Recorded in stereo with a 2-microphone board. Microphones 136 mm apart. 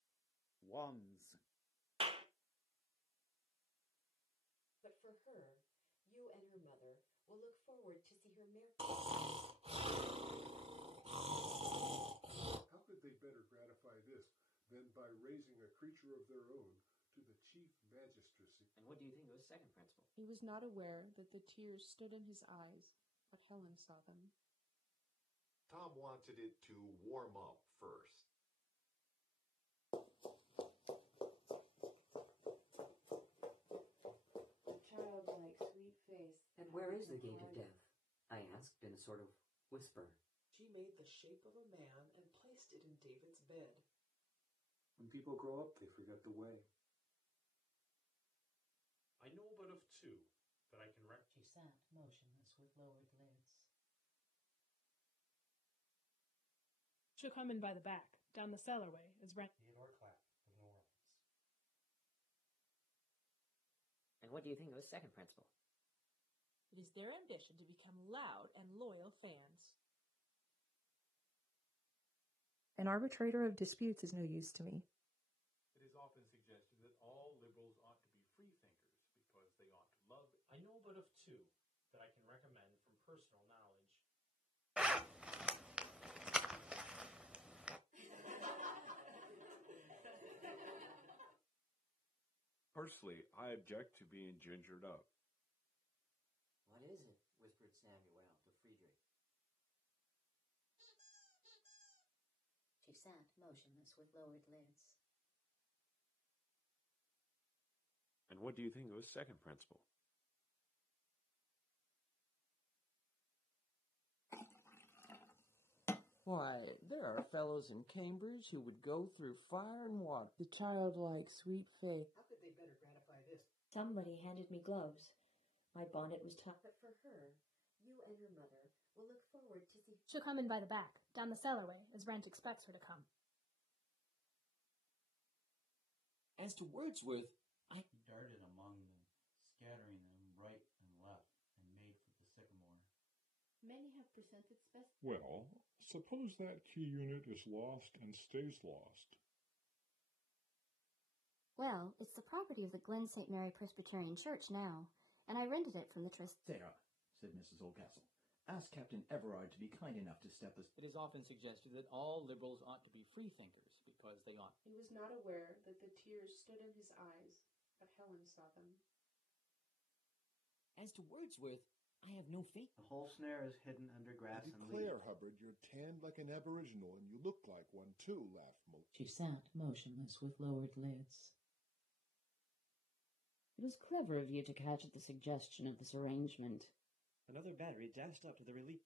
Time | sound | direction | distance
0.6 | a man speaking | 20° left (ahead or behind) | 0.8 m
2.0 | a clap | 45° right (ahead or behind) | 1.1 m
4.8 | a woman speaking | 65° left (ahead or behind) | 4.5 m
8.8 | snoring | 45° right (ahead or behind) | 1.6 m
12.7 | a man speaking | 25° right (ahead or behind) | 5.5 m
18.8 | a man speaking | 10° left (ahead or behind) | 1.8 m
20.2 | a woman speaking | 40° right (ahead or behind) | 0.8 m
25.7 | a man speaking | 5° right (ahead or behind) | 3 m
29.9 | running footsteps | 35° left (ahead or behind) | 1.2 m
34.7 | a woman speaking | 85° right | 3.5 m
36.6 | a man speaking | 15° left (ahead or behind) | 3 m
40.5 | a woman speaking | 40° right (ahead or behind) | 4 m
45.0 | a man speaking | 25° right (ahead or behind) | 2.5 m
49.2 | a man speaking | 5° left (ahead or behind) | 3.5 m
51.3 | a woman speaking | 65° right (ahead or behind) | 6 m
57.2 | a woman speaking | 60° left (ahead or behind) | 0.6 m
59.6 | a man speaking | 65° right (ahead or behind) | 6 m
64.2 | a man speaking | 15° left (ahead or behind) | 1.1 m
66.7 | a woman speaking | 35° right (ahead or behind) | 0.8 m
72.8 | a woman speaking | 20° right (ahead or behind) | 0.6 m
75.8 | a man speaking | 20° left (ahead or behind) | 4 m
80.5 | a man speaking | 50° right (ahead or behind) | 4.5 m
84.8 | a zipper | 10° right (ahead or behind) | 1.1 m
87.9 | laughter | 65° right (ahead or behind) | 3.5 m
92.8 | a man speaking | 15° left (ahead or behind) | 0.8 m
96.7 | a man speaking | 25° right (ahead or behind) | 2.5 m
100.8 | a squeak | 60° right (ahead or behind) | 3.5 m
102.8 | a woman speaking | 20° left (ahead or behind) | 4.5 m
108.3 | a man speaking | 15° left (ahead or behind) | 0.6 m
114.3 | a clink | 15° left (ahead or behind) | 0.6 m
116.3 | a woman speaking | 35° left (ahead or behind) | 0.6 m
120.4 | a woman speaking | 35° right (ahead or behind) | 0.6 m
122.2 | a man speaking | 25° left (ahead or behind) | 4.5 m
123.7 | a woman speaking | 50° left (ahead or behind) | 1.5 m
126.6 | a woman speaking | 20° right (ahead or behind) | 5.5 m
130.1 | a woman speaking | 30° right (ahead or behind) | 0.8 m
136.4 | a man speaking | 45° right (ahead or behind) | 1.4 m
137.9 | a man speaking | 65° right (ahead or behind) | 6.5 m
143.6 | a woman speaking | 85° right | 2 m
145.0 | a man speaking | 80° right | 0.7 m
151.6 | a woman speaking | 25° right (ahead or behind) | 0.9 m
156.4 | a man speaking | 15° right (ahead or behind) | 1.1 m
160.8 | a man speaking | 40° right (ahead or behind) | 0.9 m
164.7 | a woman speaking | 65° right (ahead or behind) | 5.5 m
170.8 | a man speaking | 55° left (ahead or behind) | 0.6 m
172.8 | a man speaking | 10° left (ahead or behind) | 2.5 m
174.3 | a man speaking | 65° right (ahead or behind) | 0.6 m
178.9 | a woman speaking | 55° right (ahead or behind) | 1.0 m
183.6 | a woman speaking | 55° left (ahead or behind) | 0.5 m
187.3 | a man speaking | 65° right (ahead or behind) | 0.7 m